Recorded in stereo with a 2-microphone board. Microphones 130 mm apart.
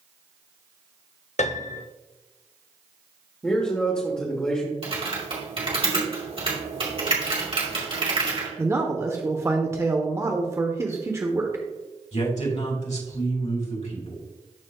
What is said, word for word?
Mears and Oates went to the glacier. The novelist will find the tale a model for his future work. Yet did not this plea move the people,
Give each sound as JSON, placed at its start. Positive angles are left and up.
{"t": 1.4, "sound": "a piano", "side_deg": 65, "distance_m": 0.5}
{"t": 3.4, "sound": "a man speaking", "side_deg": 5, "distance_m": 1.4}
{"t": 4.8, "sound": "typing on a keyboard", "side_deg": -45, "distance_m": 2.5}
{"t": 8.6, "sound": "a man speaking", "side_deg": -20, "distance_m": 0.8}
{"t": 12.1, "sound": "a man speaking", "side_deg": 60, "distance_m": 3.0}